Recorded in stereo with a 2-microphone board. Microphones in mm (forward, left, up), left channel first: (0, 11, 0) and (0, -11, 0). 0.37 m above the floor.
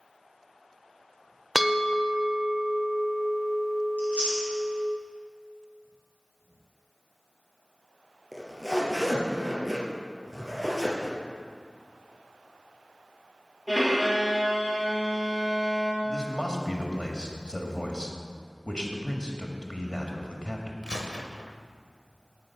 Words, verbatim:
Said a voice, which the prince took to be that of the captain.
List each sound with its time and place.
1.6 s a bell: 5° right (ahead or behind), 0.8 m
4.0 s chewing: 55° right (ahead or behind), 4 m
8.3 s a zipper: 15° left (ahead or behind), 2 m
13.7 s a violin: 15° right (ahead or behind), 4 m
16.0 s a man speaking: 45° left (ahead or behind), 1.7 m
20.8 s a gunshot: 40° left (ahead or behind), 0.6 m